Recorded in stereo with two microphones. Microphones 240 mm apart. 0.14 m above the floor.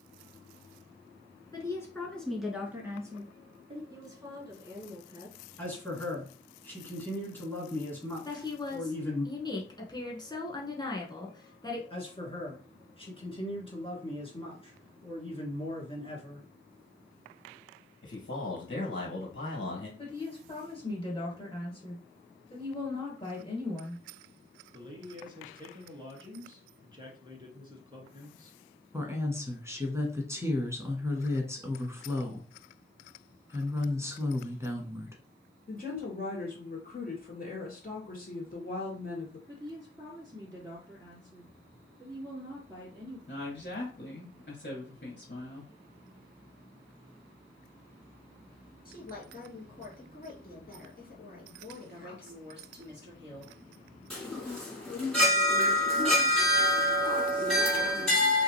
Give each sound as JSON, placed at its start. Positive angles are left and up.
{"t": 1.5, "sound": "a woman speaking", "side_deg": 15, "distance_m": 1.7}
{"t": 3.9, "sound": "a woman speaking", "side_deg": -15, "distance_m": 1.7}
{"t": 5.6, "sound": "a man speaking", "side_deg": 10, "distance_m": 1.9}
{"t": 8.2, "sound": "a woman speaking", "side_deg": 20, "distance_m": 1.3}
{"t": 11.9, "sound": "a man speaking", "side_deg": 25, "distance_m": 1.9}
{"t": 18.0, "sound": "a man speaking", "side_deg": 60, "distance_m": 3.0}
{"t": 20.0, "sound": "a woman speaking", "side_deg": 25, "distance_m": 2.5}
{"t": 24.7, "sound": "a man speaking", "side_deg": -20, "distance_m": 2.0}
{"t": 28.9, "sound": "a woman speaking", "side_deg": -10, "distance_m": 1.0}
{"t": 35.7, "sound": "a woman speaking", "side_deg": 35, "distance_m": 2.5}
{"t": 39.5, "sound": "a woman speaking", "side_deg": -10, "distance_m": 3.0}
{"t": 43.3, "sound": "a woman speaking", "side_deg": 45, "distance_m": 2.5}
{"t": 48.9, "sound": "a woman speaking", "side_deg": 40, "distance_m": 2.5}
{"t": 51.9, "sound": "a woman speaking", "side_deg": -45, "distance_m": 3.0}
{"t": 54.1, "sound": "a chime", "side_deg": 0, "distance_m": 3.0}